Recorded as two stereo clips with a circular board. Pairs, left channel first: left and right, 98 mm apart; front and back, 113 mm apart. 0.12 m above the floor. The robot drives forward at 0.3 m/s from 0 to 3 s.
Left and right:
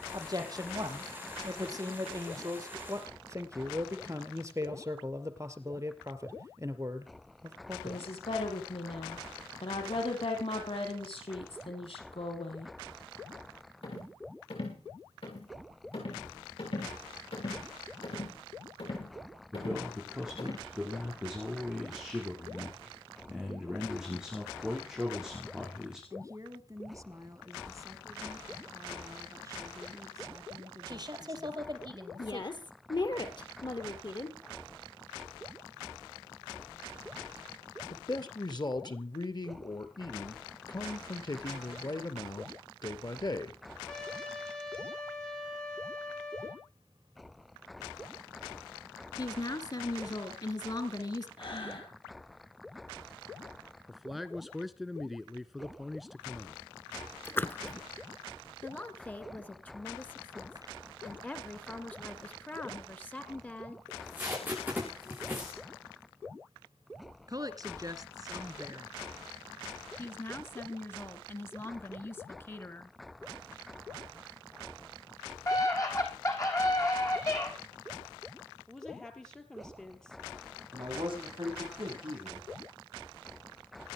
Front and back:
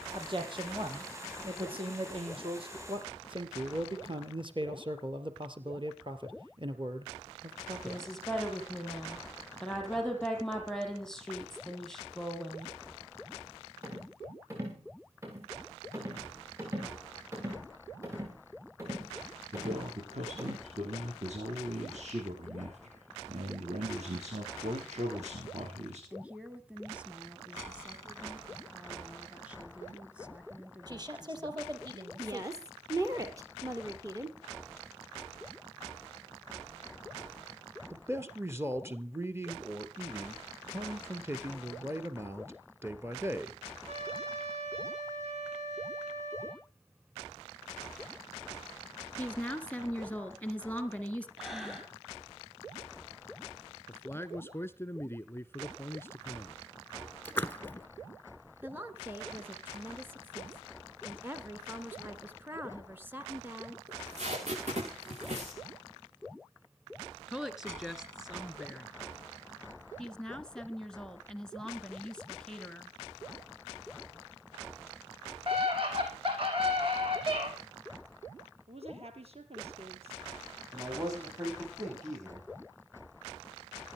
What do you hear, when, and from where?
0.1 s a man speaking: 135° right, 3.5 m; by 2.8 s 145° right, 4 m
2.9 s a man speaking: 145° right, 2.5 m
7.8 s a woman speaking: 85° left, 4.5 m
13.8 s a rattle: 115° left, 7.5 m
19.5 s a man speaking: 175° right, 6.5 m
26.1 s a woman speaking: 110° right, 1.8 m
30.9 s a woman speaking: 130° right, 3 m
32.2 s a woman speaking: 125° left, 3 m
37.9 s a man speaking: 115° left, 2 m
43.9 s a trumpet: 175° left, 5.5 m
49.2 s a woman speaking: 70° left, 2 m
51.4 s breathing: 90° left, 3.5 m
53.9 s a man speaking: 5° right, 1.0 m
57.2 s a splash: 50° left, 1.3 m
58.6 s a woman speaking: 140° left, 1.6 m
63.9 s tape being pulled: 160° right, 8.5 m
67.3 s a woman speaking: 95° right, 1.7 m
70.0 s a woman speaking: 75° left, 1.2 m
75.5 s a scream: 140° left, 6 m
78.7 s a woman speaking: 170° left, 3 m
80.7 s a man speaking: 120° right, 6 m